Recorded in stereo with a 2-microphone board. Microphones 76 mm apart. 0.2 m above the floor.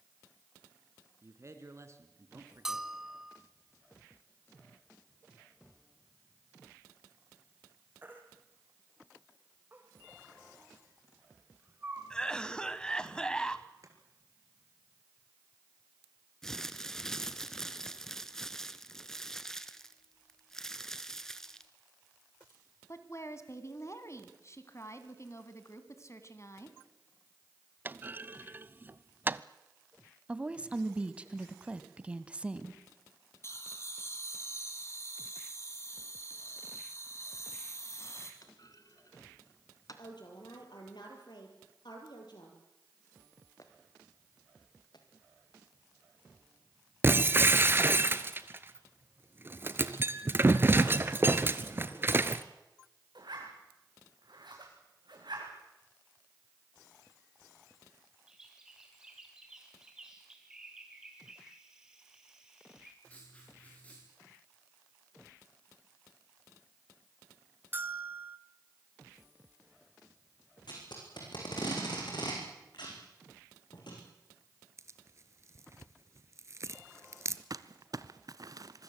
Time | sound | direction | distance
1.2 | a man speaking | 40° right (ahead or behind) | 2.5 m
2.6 | a bell | 5° right (ahead or behind) | 1.0 m
8.0 | a baby crying | 25° right (ahead or behind) | 4 m
12.1 | a cough | 10° left (ahead or behind) | 1.2 m
13.8 | chopping | 50° right (ahead or behind) | 4 m
16.4 | crumpling | 10° left (ahead or behind) | 1.0 m
22.9 | a woman speaking | 40° left (ahead or behind) | 2.0 m
27.9 | a clunk | 25° right (ahead or behind) | 0.5 m
30.3 | a woman speaking | 15° right (ahead or behind) | 1.2 m
33.4 | laughter | 40° left (ahead or behind) | 1.8 m
38.4 | a clunk | 55° left (ahead or behind) | 2 m
40.0 | a woman speaking | 75° left (ahead or behind) | 6 m
43.6 | footsteps | 50° left (ahead or behind) | 2.5 m
47.0 | breaking glass | 30° right (ahead or behind) | 1.1 m
53.1 | a zipper | 75° right (ahead or behind) | 6 m
58.3 | a bird | 10° right (ahead or behind) | 4 m
63.0 | writing | 20° left (ahead or behind) | 7.5 m
67.7 | a bell | 30° right (ahead or behind) | 1.2 m
70.7 | tape being pulled | 80° left | 7.5 m
74.8 | tearing paper | 40° right (ahead or behind) | 0.8 m
77.5 | crumpling | 55° right (ahead or behind) | 0.8 m